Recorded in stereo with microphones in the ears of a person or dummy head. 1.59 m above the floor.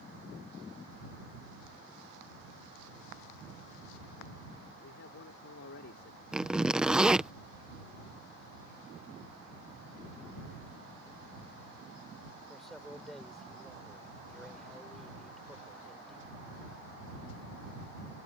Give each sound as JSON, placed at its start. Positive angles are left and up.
{"t": 4.8, "sound": "a man speaking", "side_deg": 65}
{"t": 6.3, "sound": "a zipper", "side_deg": 0}
{"t": 12.5, "sound": "a man speaking", "side_deg": -5}